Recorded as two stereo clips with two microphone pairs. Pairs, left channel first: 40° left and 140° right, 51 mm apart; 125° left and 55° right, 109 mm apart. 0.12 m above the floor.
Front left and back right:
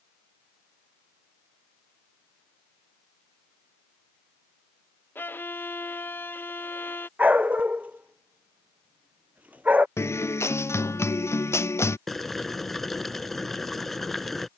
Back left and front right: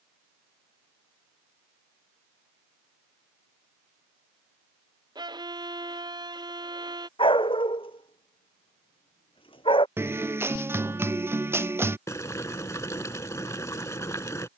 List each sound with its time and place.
5.2 s a violin: 5° right
7.2 s a dog barking: 160° left
10.0 s a guitar: 15° left
12.1 s boiling: 115° left